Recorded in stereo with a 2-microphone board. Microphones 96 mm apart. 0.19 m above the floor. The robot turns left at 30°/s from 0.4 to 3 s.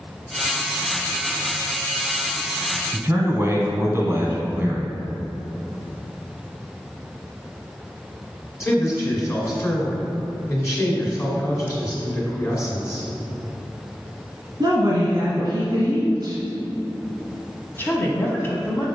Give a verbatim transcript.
She turned away toward the ledge of clearing. Say this to yourself, start and shape your self-consciousness into quiescence. Nobody had what he could eat. Charlie never took the money.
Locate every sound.
2.9 s a man speaking: 30° right (ahead or behind), 1.1 m; by 4.9 s 25° right (ahead or behind), 1.1 m
8.6 s a man speaking: 30° left (ahead or behind), 1.6 m
14.6 s a woman speaking: 45° right (ahead or behind), 1.6 m
17.8 s a woman speaking: 25° left (ahead or behind), 1.2 m